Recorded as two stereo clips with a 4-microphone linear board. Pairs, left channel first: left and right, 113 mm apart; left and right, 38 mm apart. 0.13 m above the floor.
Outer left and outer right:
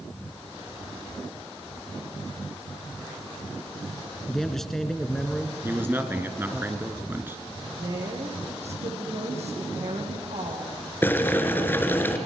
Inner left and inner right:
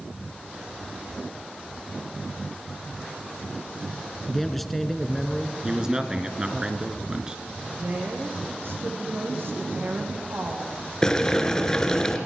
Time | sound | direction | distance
4.3 | a man speaking | 5° left (ahead or behind) | 1.7 m
5.6 | a man speaking | 20° right (ahead or behind) | 1.9 m
7.7 | a woman speaking | 75° right (ahead or behind) | 5.5 m
11.0 | boiling | 20° left (ahead or behind) | 2 m